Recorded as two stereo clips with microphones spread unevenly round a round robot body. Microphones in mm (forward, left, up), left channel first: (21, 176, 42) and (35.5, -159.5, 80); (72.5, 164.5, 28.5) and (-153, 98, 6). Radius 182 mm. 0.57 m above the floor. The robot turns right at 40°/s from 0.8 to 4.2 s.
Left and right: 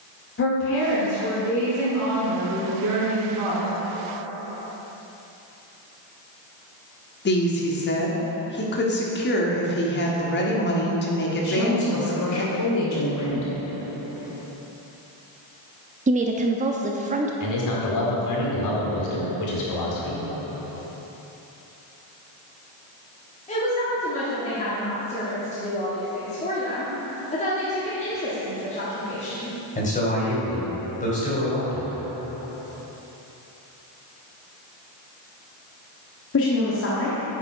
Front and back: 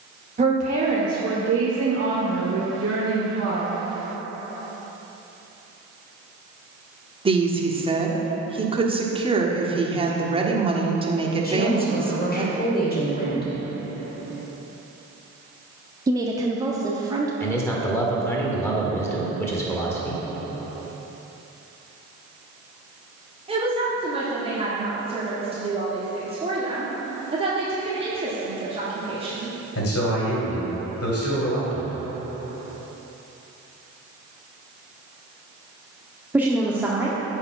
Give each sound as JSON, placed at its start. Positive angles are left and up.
{"t": 0.4, "sound": "a woman speaking", "azimuth_deg": 145, "distance_m": 1.4}
{"t": 7.2, "sound": "a woman speaking", "azimuth_deg": 140, "distance_m": 1.3}
{"t": 11.4, "sound": "a woman speaking", "azimuth_deg": 65, "distance_m": 2.5}
{"t": 16.1, "sound": "a woman speaking", "azimuth_deg": -135, "distance_m": 0.6}
{"t": 17.4, "sound": "a man speaking", "azimuth_deg": 100, "distance_m": 2.0}
{"t": 23.5, "sound": "a woman speaking", "azimuth_deg": 150, "distance_m": 1.5}
{"t": 29.8, "sound": "a man speaking", "azimuth_deg": 30, "distance_m": 2.5}
{"t": 36.3, "sound": "a woman speaking", "azimuth_deg": 120, "distance_m": 1.1}